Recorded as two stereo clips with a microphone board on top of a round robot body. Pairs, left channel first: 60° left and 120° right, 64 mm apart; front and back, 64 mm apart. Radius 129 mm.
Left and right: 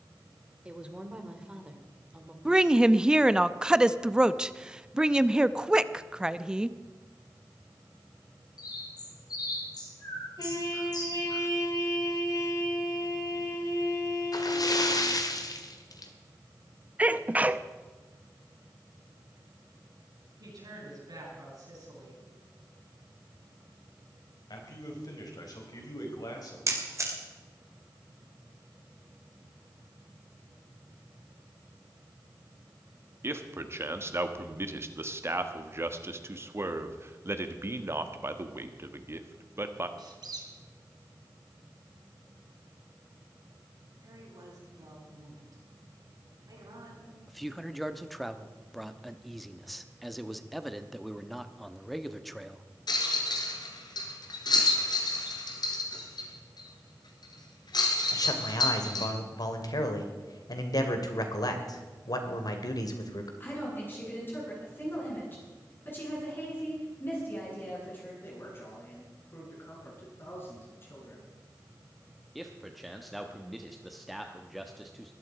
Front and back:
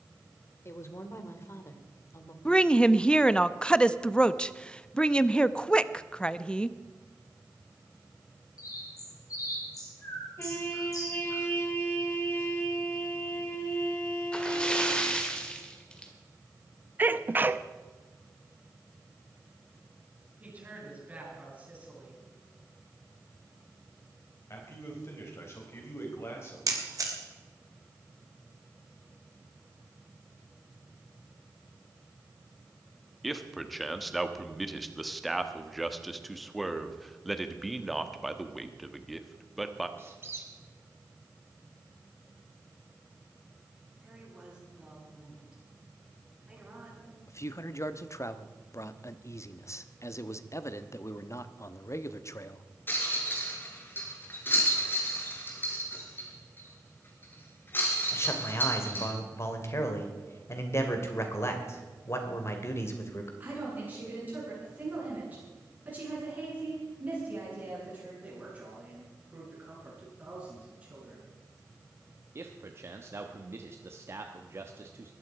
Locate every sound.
0.7 s a woman speaking: 45° right, 2 m
2.5 s a woman speaking: 60° right, 0.7 m
8.6 s a bird: 35° left, 3 m
10.4 s a trumpet: 55° left, 6 m
14.3 s a splash: 75° left, 1.9 m
17.0 s a sneeze: 165° right, 0.9 m
20.4 s a woman speaking: 115° right, 9.5 m
24.5 s a man speaking: 45° left, 4.5 m
26.7 s a camera shutter: 160° right, 3 m
33.2 s a man speaking: 90° right, 1.6 m
40.0 s a squeak: 130° right, 2.5 m
44.0 s a woman speaking: 105° right, 9.5 m
47.3 s a man speaking: 30° right, 1.1 m
52.9 s a rattle: 60° left, 2.0 m
58.1 s a man speaking: 45° left, 2.5 m
63.4 s a woman speaking: 115° left, 10 m
68.2 s a man speaking: 110° left, 7.5 m
72.3 s a man speaking: 150° left, 1.3 m